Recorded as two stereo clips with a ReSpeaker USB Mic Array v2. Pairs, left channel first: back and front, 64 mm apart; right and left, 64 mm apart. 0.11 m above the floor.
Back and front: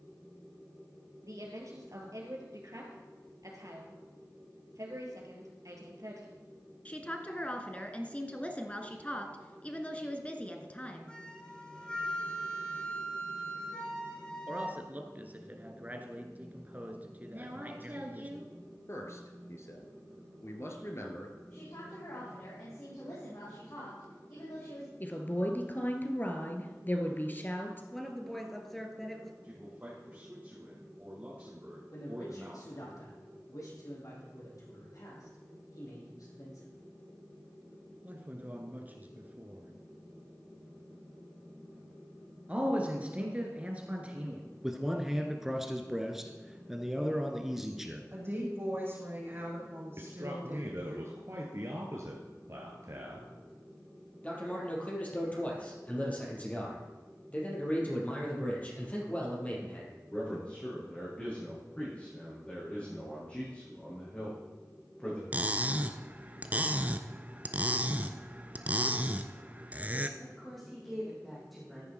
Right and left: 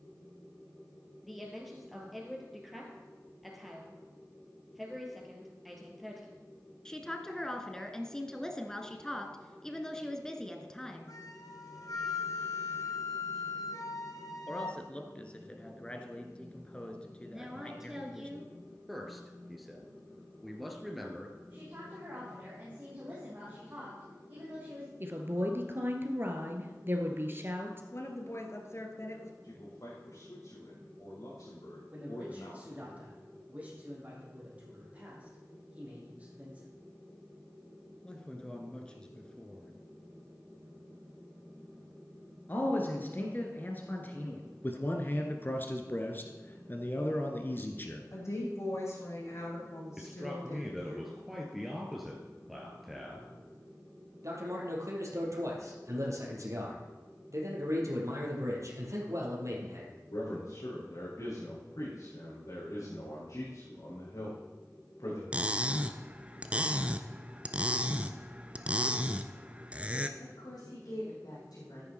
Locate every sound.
1.2 s a woman speaking: straight ahead, 3 m
6.8 s a woman speaking: 155° right, 1.2 m
11.1 s a flute: 105° right, 1.4 m
14.5 s a man speaking: 35° right, 1.3 m
17.3 s a woman speaking: 15° left, 1.3 m
18.9 s a man speaking: straight behind, 1.9 m
21.5 s a woman speaking: 150° left, 4.5 m
25.0 s a woman speaking: 130° left, 1.7 m
27.9 s a woman speaking: 95° right, 1.6 m
29.4 s a man speaking: 65° right, 5 m
31.9 s a man speaking: 155° left, 5 m
38.0 s a man speaking: 30° right, 1.6 m
42.5 s a man speaking: 55° right, 1.8 m
44.6 s a man speaking: 80° right, 1.4 m
48.1 s a woman speaking: 55° right, 6 m
50.0 s a man speaking: straight ahead, 1.5 m
54.2 s a man speaking: 115° left, 3 m
60.1 s a man speaking: 110° right, 5 m
65.3 s cutlery clinking: 40° left, 0.7 m
70.2 s a woman speaking: 90° right, 4.5 m